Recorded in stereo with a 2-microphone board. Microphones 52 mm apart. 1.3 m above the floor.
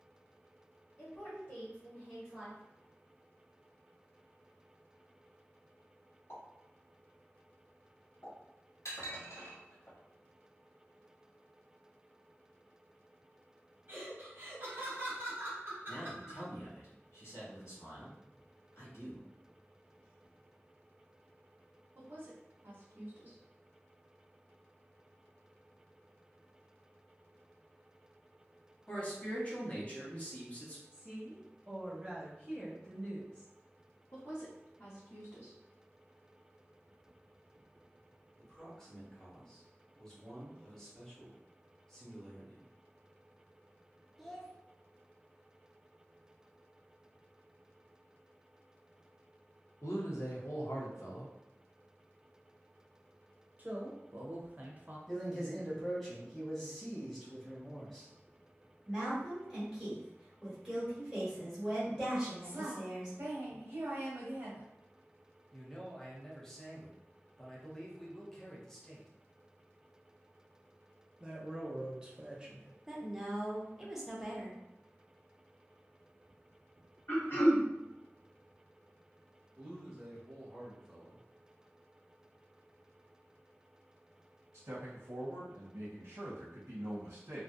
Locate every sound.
1.0 s a woman speaking: 70° left (ahead or behind), 1.0 m; by 2.6 s centre (ahead or behind), 1.2 m
6.3 s a pop: 65° left (ahead or behind), 1.5 m
8.8 s dishes clattering: 75° left (ahead or behind), 1.3 m
13.9 s laughter: 40° right (ahead or behind), 1.0 m
15.9 s a man speaking: 70° left (ahead or behind), 1.4 m
21.9 s a woman speaking: 35° right (ahead or behind), 1.1 m
28.9 s a man speaking: 25° left (ahead or behind), 0.7 m
30.9 s a woman speaking: 25° right (ahead or behind), 1.1 m
34.1 s a woman speaking: 60° left (ahead or behind), 0.8 m
38.4 s a man speaking: 10° left (ahead or behind), 1.0 m
44.2 s a child speaking: centre (ahead or behind), 0.6 m
49.8 s a man speaking: 75° left (ahead or behind), 0.7 m
53.6 s a man speaking: 35° right (ahead or behind), 0.6 m
55.1 s a man speaking: 5° left (ahead or behind), 1.2 m
58.9 s a woman speaking: 5° right (ahead or behind), 1.1 m
62.4 s a woman speaking: 45° right (ahead or behind), 1.0 m
65.5 s a man speaking: 10° left (ahead or behind), 0.7 m
71.2 s a man speaking: 15° right (ahead or behind), 0.5 m
72.9 s a woman speaking: 10° right (ahead or behind), 0.6 m
77.1 s throat clearing: 50° left (ahead or behind), 1.2 m
79.6 s a man speaking: 10° right (ahead or behind), 1.1 m
84.5 s a man speaking: 70° right (ahead or behind), 0.8 m